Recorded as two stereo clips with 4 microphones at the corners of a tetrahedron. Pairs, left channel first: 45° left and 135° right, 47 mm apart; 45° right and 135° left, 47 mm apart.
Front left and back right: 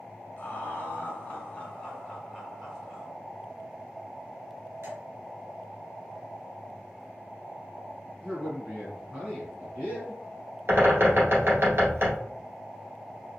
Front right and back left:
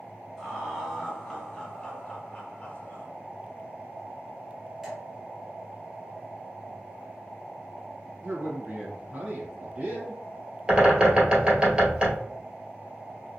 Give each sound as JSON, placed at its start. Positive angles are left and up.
{"t": 0.4, "sound": "laughter", "azimuth_deg": 55, "distance_m": 1.7}
{"t": 4.8, "sound": "dripping", "azimuth_deg": -140, "distance_m": 1.2}
{"t": 8.2, "sound": "a man speaking", "azimuth_deg": 175, "distance_m": 1.3}
{"t": 10.7, "sound": "a bird", "azimuth_deg": -155, "distance_m": 1.4}